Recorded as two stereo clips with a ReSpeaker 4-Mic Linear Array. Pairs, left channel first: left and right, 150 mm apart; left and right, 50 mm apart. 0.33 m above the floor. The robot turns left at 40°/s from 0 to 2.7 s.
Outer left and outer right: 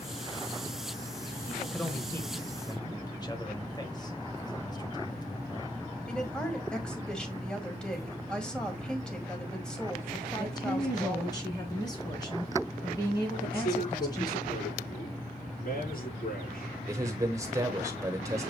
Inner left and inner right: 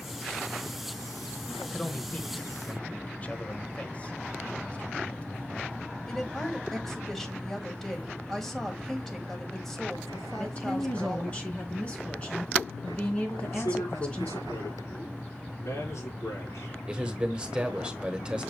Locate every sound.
1.5 s a man speaking: straight behind, 1.3 m; by 5.8 s 130° left, 1.3 m
6.1 s a woman speaking: 5° left (ahead or behind), 2 m
10.4 s a woman speaking: 25° left (ahead or behind), 3 m
13.4 s a man speaking: 75° left (ahead or behind), 5 m
16.9 s a man speaking: 20° right (ahead or behind), 1.3 m